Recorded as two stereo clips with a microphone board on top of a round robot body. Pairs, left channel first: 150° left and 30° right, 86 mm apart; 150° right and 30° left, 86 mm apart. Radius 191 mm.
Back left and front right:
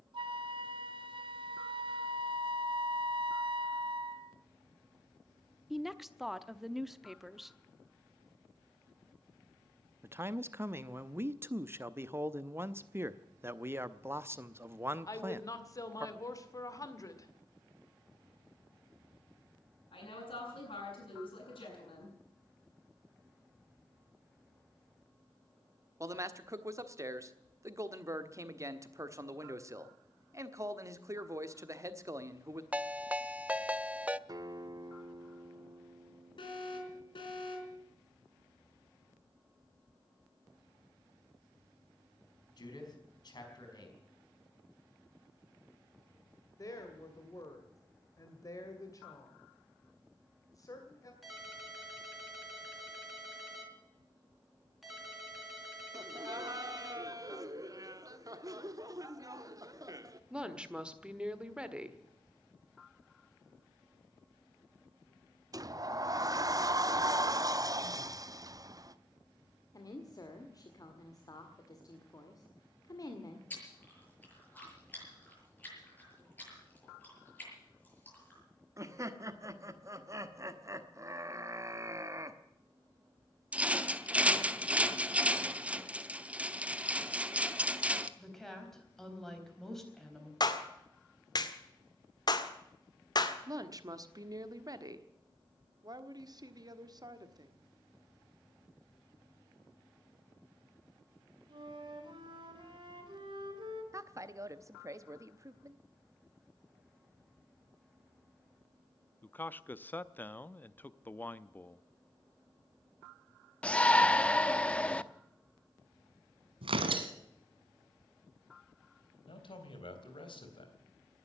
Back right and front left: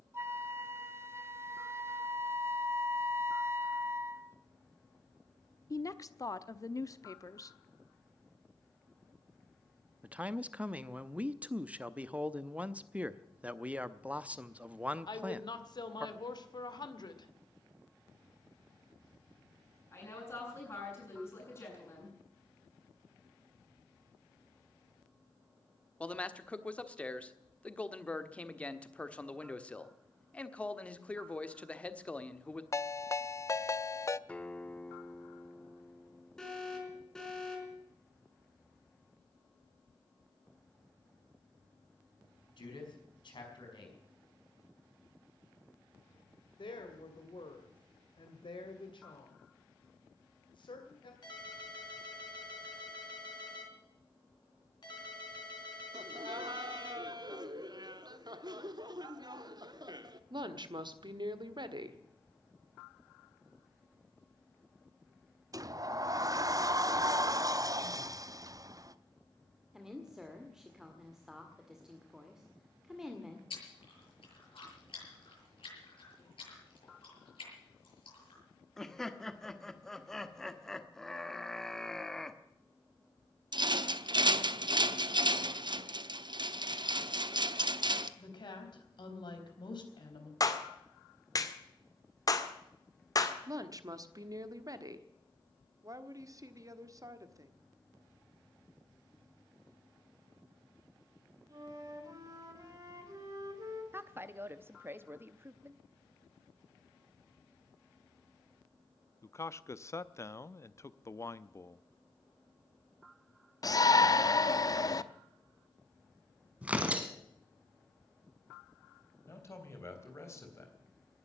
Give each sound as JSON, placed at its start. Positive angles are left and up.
{"t": 0.1, "sound": "a flute", "azimuth_deg": -30, "distance_m": 1.0}
{"t": 5.7, "sound": "a woman speaking", "azimuth_deg": -115, "distance_m": 1.1}
{"t": 10.0, "sound": "a man speaking", "azimuth_deg": -25, "distance_m": 1.0}
{"t": 15.1, "sound": "a woman speaking", "azimuth_deg": -170, "distance_m": 2.0}
{"t": 19.9, "sound": "a woman speaking", "azimuth_deg": 155, "distance_m": 7.0}
{"t": 26.0, "sound": "a man speaking", "azimuth_deg": -75, "distance_m": 1.5}
{"t": 32.7, "sound": "a ringtone", "azimuth_deg": -100, "distance_m": 0.7}
{"t": 34.3, "sound": "a guitar", "azimuth_deg": -75, "distance_m": 0.9}
{"t": 36.4, "sound": "an alarm", "azimuth_deg": 125, "distance_m": 4.5}
{"t": 42.6, "sound": "a man speaking", "azimuth_deg": -175, "distance_m": 5.0}
{"t": 46.6, "sound": "a woman speaking", "azimuth_deg": -165, "distance_m": 2.0}
{"t": 51.2, "sound": "a ringtone", "azimuth_deg": -120, "distance_m": 4.0}
{"t": 55.9, "sound": "laughter", "azimuth_deg": 10, "distance_m": 1.5}
{"t": 60.3, "sound": "a woman speaking", "azimuth_deg": 45, "distance_m": 1.7}
{"t": 65.5, "sound": "a sliding door", "azimuth_deg": 0, "distance_m": 0.8}
{"t": 69.7, "sound": "a woman speaking", "azimuth_deg": 115, "distance_m": 2.0}
{"t": 73.5, "sound": "chewing", "azimuth_deg": -140, "distance_m": 7.5}
{"t": 78.8, "sound": "laughter", "azimuth_deg": -65, "distance_m": 1.6}
{"t": 83.5, "sound": "a rattle", "azimuth_deg": 45, "distance_m": 1.0}
{"t": 88.2, "sound": "a woman speaking", "azimuth_deg": -125, "distance_m": 4.0}
{"t": 90.4, "sound": "a clap", "azimuth_deg": 175, "distance_m": 2.0}
{"t": 93.5, "sound": "a woman speaking", "azimuth_deg": 0, "distance_m": 1.6}
{"t": 95.8, "sound": "a woman speaking", "azimuth_deg": -5, "distance_m": 1.8}
{"t": 101.5, "sound": "a flute", "azimuth_deg": -10, "distance_m": 3.0}
{"t": 103.9, "sound": "a woman speaking", "azimuth_deg": -15, "distance_m": 1.0}
{"t": 109.2, "sound": "a man speaking", "azimuth_deg": -160, "distance_m": 0.8}
{"t": 113.6, "sound": "a shout", "azimuth_deg": -140, "distance_m": 1.1}
{"t": 116.6, "sound": "tearing paper", "azimuth_deg": -45, "distance_m": 1.0}
{"t": 119.3, "sound": "a man speaking", "azimuth_deg": 155, "distance_m": 3.5}